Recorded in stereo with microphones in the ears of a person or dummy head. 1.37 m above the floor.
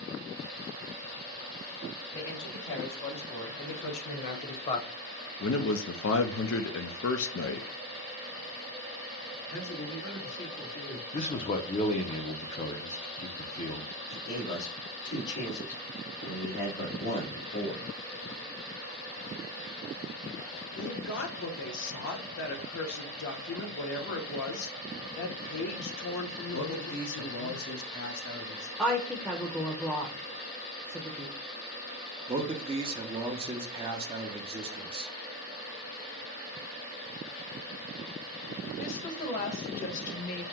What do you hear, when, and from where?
2.1 s a man speaking: 70° left (ahead or behind), 2.5 m; by 4.9 s 20° left (ahead or behind), 0.8 m
5.4 s a man speaking: 60° left (ahead or behind), 0.6 m
9.5 s a man speaking: 65° left (ahead or behind), 1.9 m
11.1 s a man speaking: 40° left (ahead or behind), 0.6 m
14.1 s a man speaking: 70° left (ahead or behind), 2 m
20.8 s a woman speaking: 75° left (ahead or behind), 0.9 m
26.5 s a man speaking: 85° left, 1.7 m
28.8 s a woman speaking: 5° left (ahead or behind), 0.8 m
32.3 s a man speaking: 25° right (ahead or behind), 0.7 m
38.8 s a woman speaking: 40° left (ahead or behind), 1.3 m